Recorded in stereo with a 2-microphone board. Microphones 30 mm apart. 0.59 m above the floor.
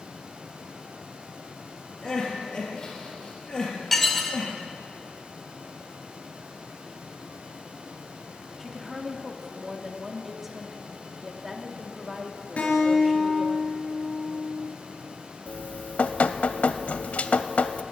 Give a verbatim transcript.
She could hardly hope for more than one day's hunting, yet that had been provided for, so she began.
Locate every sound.
2.0 s crying: 25° left (ahead or behind), 3.5 m
3.9 s dishes clattering: 10° left (ahead or behind), 1.2 m
8.6 s a woman speaking: 5° right (ahead or behind), 1.1 m
12.6 s a guitar: 50° left (ahead or behind), 3 m
15.5 s dripping: 55° left (ahead or behind), 0.5 m